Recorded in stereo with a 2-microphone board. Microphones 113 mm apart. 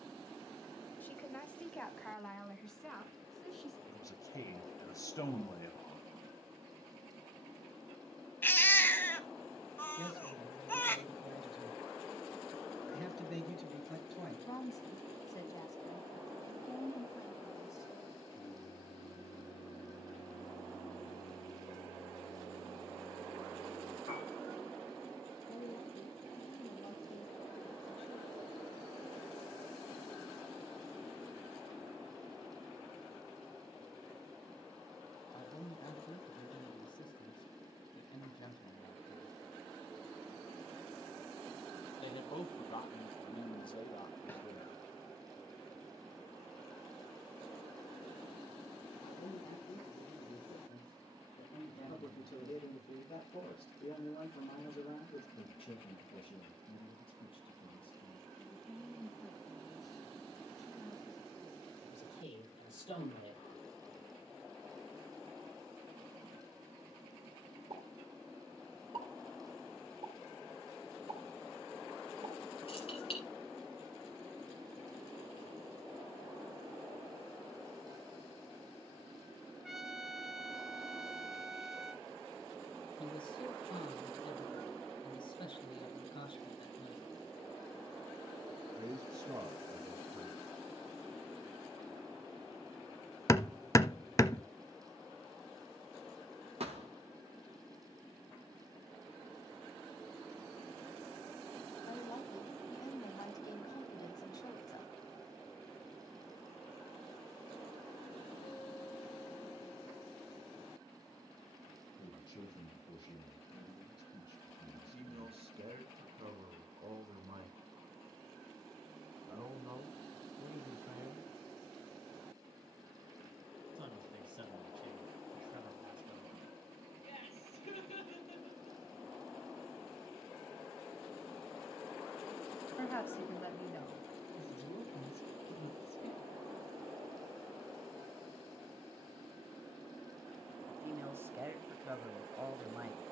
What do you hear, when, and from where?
1.0 s a woman speaking: 15° left (ahead or behind), 0.9 m; by 3.8 s 5° left (ahead or behind), 2.5 m
3.9 s a man speaking: 30° left (ahead or behind), 1.7 m
8.4 s a baby crying: 20° left (ahead or behind), 0.6 m
10.0 s a man speaking: centre (ahead or behind), 4.5 m
14.5 s a woman speaking: 30° left (ahead or behind), 1.4 m
16.4 s a woman speaking: 30° left (ahead or behind), 1.8 m
18.3 s singing: 40° left (ahead or behind), 5.5 m
24.1 s a piano: 50° left (ahead or behind), 7 m
25.5 s a woman speaking: 55° left (ahead or behind), 6 m
35.3 s a man speaking: 45° left (ahead or behind), 1.6 m
42.0 s a man speaking: 50° left (ahead or behind), 1.5 m
44.3 s a snare drum: 15° left (ahead or behind), 1.9 m
49.0 s a man speaking: 50° left (ahead or behind), 5.5 m
51.7 s a man speaking: 50° left (ahead or behind), 8.5 m
55.4 s a man speaking: 55° left (ahead or behind), 2.5 m
58.4 s a woman speaking: centre (ahead or behind), 3 m
61.8 s a man speaking: 55° left (ahead or behind), 9 m
67.7 s a pop: 55° right (ahead or behind), 3 m
72.7 s keys jangling: 55° left (ahead or behind), 3.5 m
79.6 s a trumpet: centre (ahead or behind), 0.9 m
83.0 s a man speaking: 45° left (ahead or behind), 3.5 m
88.8 s a man speaking: 35° right (ahead or behind), 1.4 m
93.3 s hammering: 30° left (ahead or behind), 0.5 m
96.6 s a thud: 65° right (ahead or behind), 1.9 m
101.8 s a woman speaking: 35° left (ahead or behind), 1.8 m
108.4 s a guitar: 75° left (ahead or behind), 7.5 m
112.0 s a man speaking: 40° left (ahead or behind), 8 m
114.8 s a man speaking: 55° right (ahead or behind), 3 m
119.3 s a man speaking: 20° right (ahead or behind), 1.8 m
123.8 s a man speaking: 50° right (ahead or behind), 2.5 m
127.0 s laughter: 75° left (ahead or behind), 4 m
132.8 s a woman speaking: 20° left (ahead or behind), 1.2 m
134.4 s a woman speaking: 70° left (ahead or behind), 3 m
140.7 s a man speaking: 20° right (ahead or behind), 0.9 m